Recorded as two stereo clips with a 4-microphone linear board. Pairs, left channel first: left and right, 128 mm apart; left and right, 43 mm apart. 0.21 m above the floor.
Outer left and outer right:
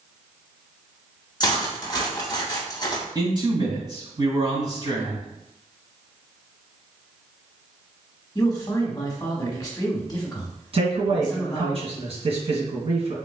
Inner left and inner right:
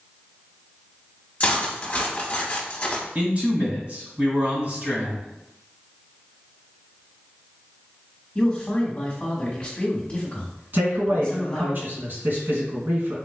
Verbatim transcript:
In two minutes we were on the Strand. You'll find my father extremely difficult. Take away from consciousness this physical reflex.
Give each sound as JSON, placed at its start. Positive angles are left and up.
{"t": 1.4, "sound": "cutlery clinking", "side_deg": 30, "distance_m": 0.7}
{"t": 3.1, "sound": "a man speaking", "side_deg": -35, "distance_m": 1.6}
{"t": 8.3, "sound": "a man speaking", "side_deg": 30, "distance_m": 1.2}
{"t": 10.7, "sound": "a man speaking", "side_deg": -50, "distance_m": 1.9}